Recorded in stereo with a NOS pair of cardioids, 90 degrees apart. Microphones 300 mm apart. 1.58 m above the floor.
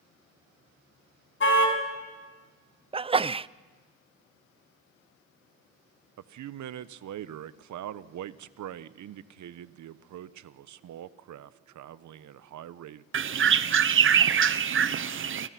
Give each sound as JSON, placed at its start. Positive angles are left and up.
{"t": 1.4, "sound": "a car horn", "azimuth_deg": 40, "distance_m": 6.0}
{"t": 2.9, "sound": "a sneeze", "azimuth_deg": -20, "distance_m": 0.6}
{"t": 6.2, "sound": "a man speaking", "azimuth_deg": -65, "distance_m": 1.1}
{"t": 13.1, "sound": "a bird", "azimuth_deg": -40, "distance_m": 0.8}